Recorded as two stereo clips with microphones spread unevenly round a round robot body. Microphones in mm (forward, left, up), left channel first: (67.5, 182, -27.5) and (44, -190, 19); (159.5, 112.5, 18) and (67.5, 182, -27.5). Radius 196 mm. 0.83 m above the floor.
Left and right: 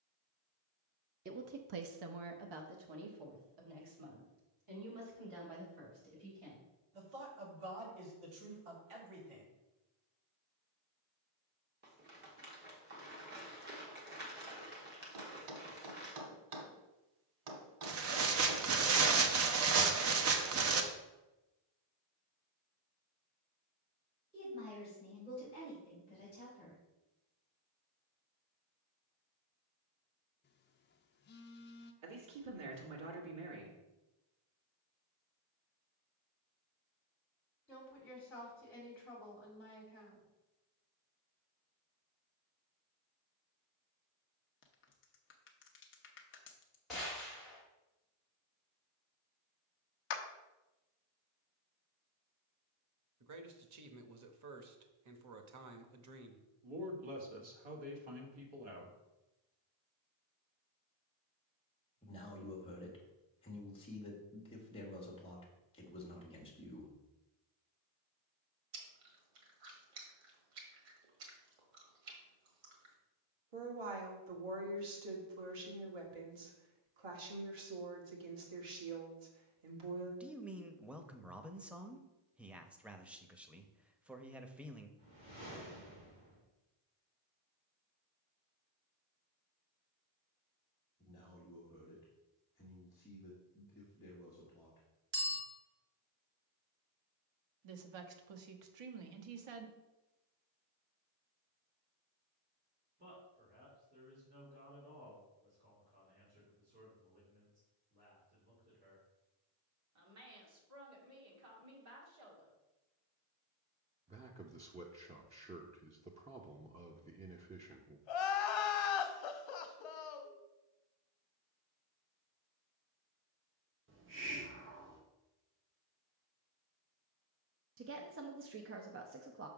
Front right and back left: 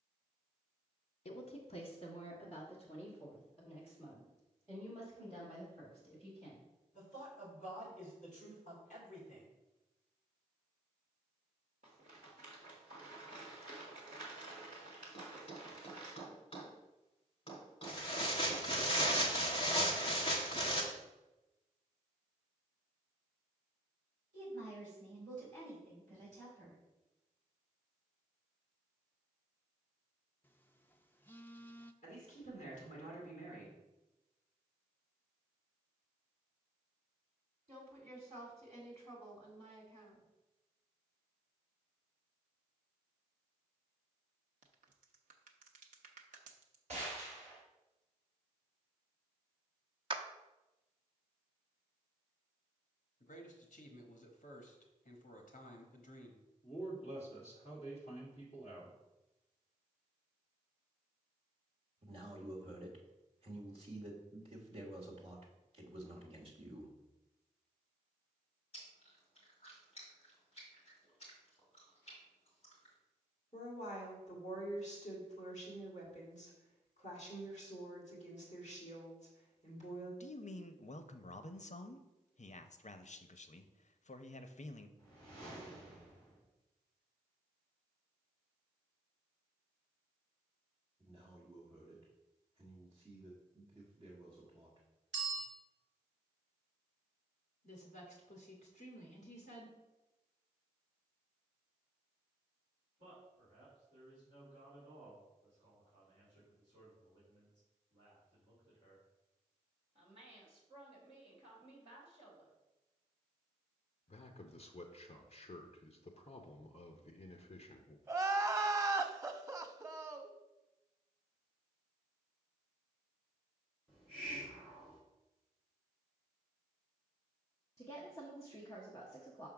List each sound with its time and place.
1.2 s a woman speaking: 30° right, 0.5 m; by 6.6 s 140° right, 4 m
6.9 s a man speaking: 105° right, 2.5 m
11.8 s a rattle: 160° right, 1.1 m
15.1 s a thud: 70° right, 1.3 m
17.8 s tearing paper: 110° right, 0.6 m
24.3 s a woman speaking: 175° right, 3.5 m
30.4 s a phone buzzing: 60° left, 0.5 m
32.0 s a man speaking: 95° right, 1.7 m
37.7 s a woman speaking: 170° left, 2 m
44.6 s a crack: 150° left, 0.5 m
46.9 s a gunshot: 175° left, 2 m
50.1 s a clap: 115° left, 0.8 m
53.2 s a man speaking: 45° right, 1.0 m
56.6 s a man speaking: 110° right, 1.4 m
62.0 s a man speaking: 160° left, 1.3 m
68.7 s chewing: 100° right, 1.7 m
73.5 s a woman speaking: 105° right, 1.9 m
80.2 s a man speaking: 5° right, 0.6 m
85.0 s a whoosh: 160° right, 3 m
91.0 s a man speaking: 155° left, 1.3 m
95.1 s a bell: 155° right, 1.4 m
97.6 s a woman speaking: 80° right, 1.0 m
103.0 s a man speaking: 165° right, 2.5 m
110.0 s a woman speaking: 150° right, 1.8 m
114.1 s a man speaking: 20° right, 0.6 m
118.1 s crying: 85° left, 1.2 m
123.9 s a hiss: 150° right, 0.8 m
127.8 s a woman speaking: 125° right, 0.5 m